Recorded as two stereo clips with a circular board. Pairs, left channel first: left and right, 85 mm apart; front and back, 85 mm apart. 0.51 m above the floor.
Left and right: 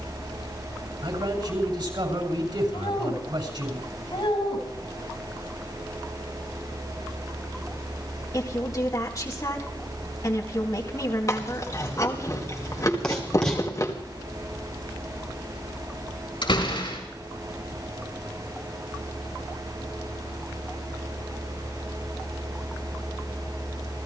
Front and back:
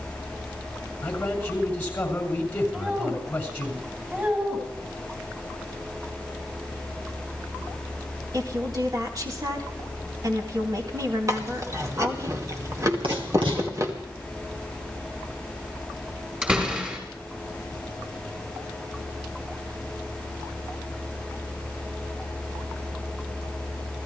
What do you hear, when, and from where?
1.0 s a man speaking: 70° right, 6.5 m
2.7 s a woman speaking: 115° left, 9 m
8.3 s a woman speaking: 140° left, 3 m
11.3 s chewing: 135° left, 2.5 m
13.0 s writing: 175° left, 3.5 m
16.4 s a door slam: 105° left, 6 m